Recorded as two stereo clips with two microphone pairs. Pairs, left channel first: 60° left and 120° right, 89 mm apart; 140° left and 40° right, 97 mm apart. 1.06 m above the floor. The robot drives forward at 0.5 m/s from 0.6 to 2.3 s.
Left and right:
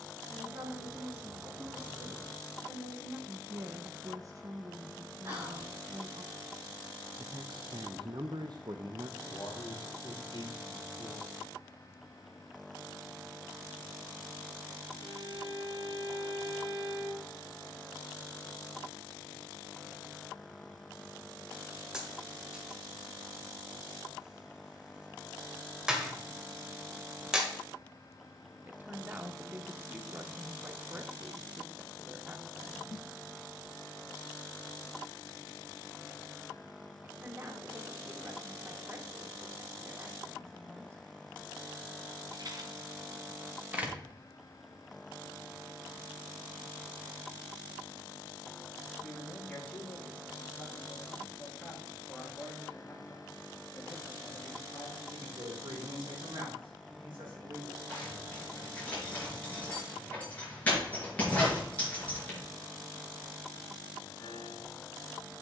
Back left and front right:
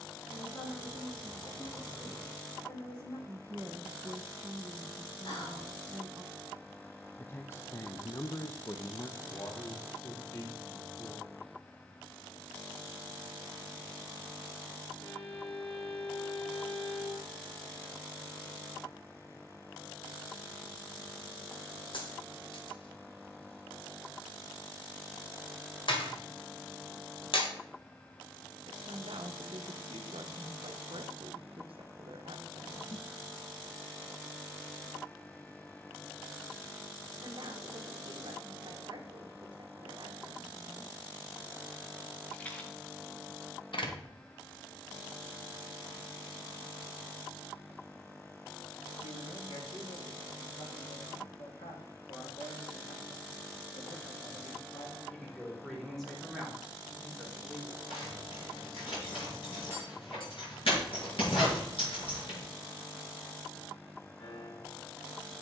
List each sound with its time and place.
0.3 s a woman speaking: 175° left, 3.5 m; by 3.2 s straight behind, 4.5 m
3.3 s a woman speaking: 85° right, 0.5 m
5.2 s whispering: straight behind, 4 m
7.2 s a man speaking: 155° right, 0.6 m
9.2 s a man speaking: 95° left, 2.5 m
15.0 s a violin: 140° left, 4.5 m
21.9 s a dropped coin: 160° left, 1.7 m
28.6 s a woman speaking: 50° right, 1.2 m
32.9 s a snare drum: 90° left, 0.5 m
37.0 s a woman speaking: 65° right, 1.8 m
42.3 s a rattle: 145° right, 1.6 m
43.7 s a door slam: 170° left, 1.3 m
49.0 s a man speaking: 130° left, 2.5 m
55.1 s a man speaking: 130° right, 3.5 m
57.9 s a zipper: 135° left, 5 m
64.2 s a piano: 125° left, 4.5 m